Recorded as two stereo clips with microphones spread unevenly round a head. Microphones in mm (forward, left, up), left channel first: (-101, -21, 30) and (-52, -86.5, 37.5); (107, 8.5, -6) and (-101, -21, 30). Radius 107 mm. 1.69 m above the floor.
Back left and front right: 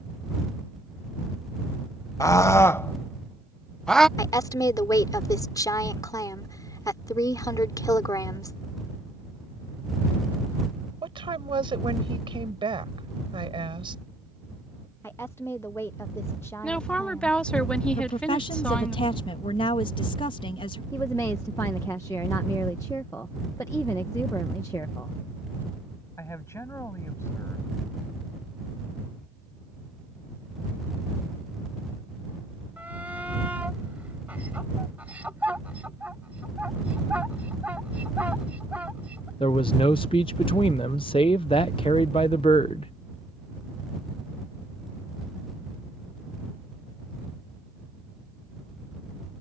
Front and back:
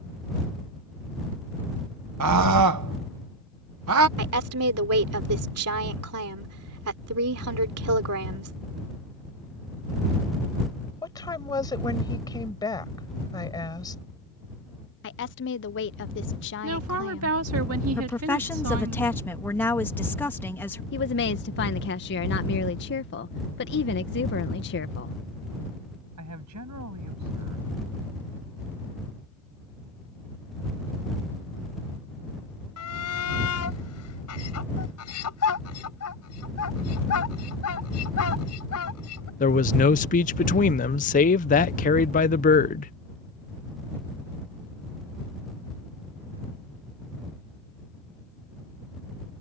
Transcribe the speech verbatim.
Ah! Ah! I estimated the weight of this giant clam at three hundred kilograms. What time was it when he came back? I asked. I estimated the weight of this giant Now, Farmer clam. Bowser, when he Her had finished sawing... professions of attachment were now as disgusting as... He was amazed to find the cashier not merely cheerful, but even exuberantly cheerful. I have generally observed... There was no speech between them save that carried by the bird.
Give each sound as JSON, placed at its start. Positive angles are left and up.
{"t": 2.2, "sound": "a scream", "azimuth_deg": 175}
{"t": 4.2, "sound": "a woman speaking", "azimuth_deg": 170}
{"t": 11.0, "sound": "a woman speaking", "azimuth_deg": -65}
{"t": 15.0, "sound": "a woman speaking", "azimuth_deg": 45}
{"t": 16.6, "sound": "a woman speaking", "azimuth_deg": -155}
{"t": 18.0, "sound": "a woman speaking", "azimuth_deg": 90}
{"t": 20.9, "sound": "a woman speaking", "azimuth_deg": 50}
{"t": 26.2, "sound": "a man speaking", "azimuth_deg": -175}
{"t": 32.8, "sound": "a shout", "azimuth_deg": 30}
{"t": 39.4, "sound": "a man speaking", "azimuth_deg": 65}